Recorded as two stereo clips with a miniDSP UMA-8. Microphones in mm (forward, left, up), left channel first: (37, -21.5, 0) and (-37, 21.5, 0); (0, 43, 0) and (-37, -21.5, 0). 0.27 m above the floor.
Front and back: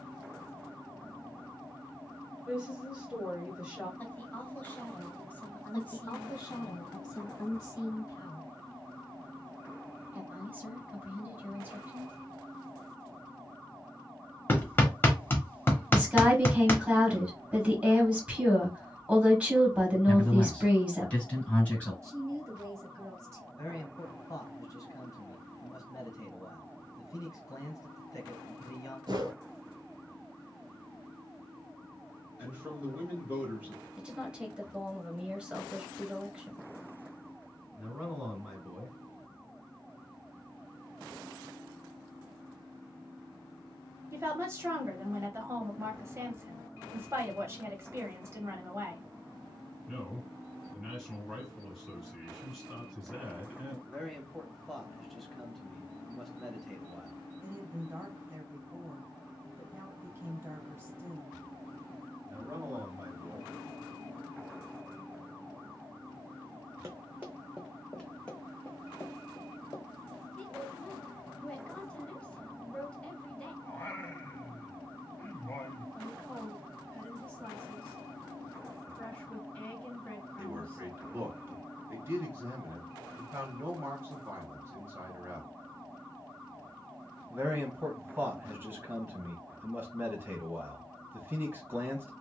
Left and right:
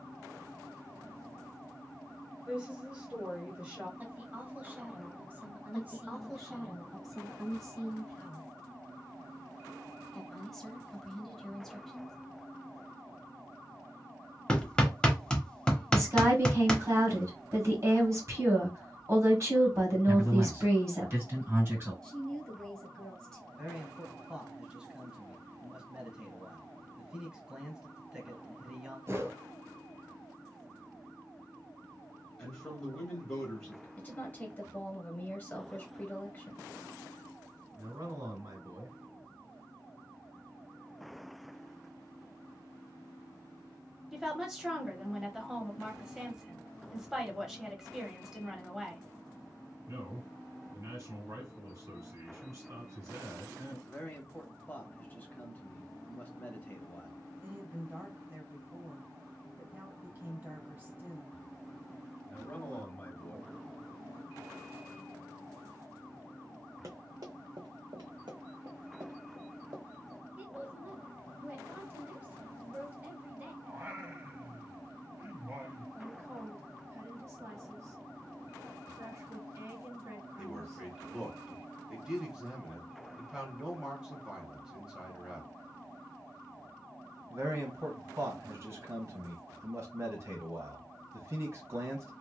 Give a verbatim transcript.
This is the story of the shop. Like the awful shadow of some unseen, like the awful shadow of some unseen power. Have I, sir, comprehended your instructions? The sky became clouded, but the air was pure, although chilled by the northeast breeze that distant objects. She knew the ways of girls too. A very important thought has just come to me. I must meditate a while. The phoenix glanced at the thicket and hit a young. And from the women voters. It did not take the form of a mere selfish predilection. Now run along, my boy. He felt much stronger than when at the home of Martha Sanson, in spite of what she had experienced in running away. No, the National Rifle Association stopped his ad and... A very important thought has just come to me. I must meditate a while. It had been dark there before, but now it became darker still. Now run along, my boy. The old mother, who had gone to nurse him, wrote every day. On the cold, cut into slices, fresh with egg and breadcrumbs. They were afraid to look, but they did examine it and found no marks of violence inside or out. A very important thought has just come to me. I must meditate a while. The phoenix glanced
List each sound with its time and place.
2.5 s a woman speaking: 155° right, 1.5 m
4.0 s a woman speaking: 75° right, 1.1 m
5.7 s a woman speaking: 35° right, 1.3 m
10.1 s a woman speaking: 140° left, 0.9 m
14.5 s hammering: 5° right, 0.9 m
15.9 s a woman speaking: 140° right, 1.9 m
20.1 s a man speaking: 95° right, 2 m
22.0 s a woman speaking: 130° left, 1.8 m
23.5 s a man speaking: 45° right, 1.4 m
29.1 s a whoosh: 170° right, 0.8 m
32.4 s a man speaking: 120° left, 1.2 m
34.0 s a woman speaking: 85° left, 1.3 m
37.8 s a man speaking: 120° right, 1.7 m
44.1 s a woman speaking: 165° left, 1.1 m
49.9 s a man speaking: 120° right, 2 m
53.9 s a man speaking: 55° left, 1.0 m
57.4 s a woman speaking: 165° right, 1.3 m
62.3 s a man speaking: 110° left, 1.2 m
66.8 s running footsteps: 155° right, 0.9 m; by 70.2 s 75° right, 1.7 m
70.4 s a woman speaking: 90° right, 1.3 m
73.6 s singing: 80° right, 0.9 m
75.9 s a woman speaking: 100° right, 1.7 m
80.4 s a man speaking: 170° left, 1.1 m
87.3 s a man speaking: 150° right, 1.4 m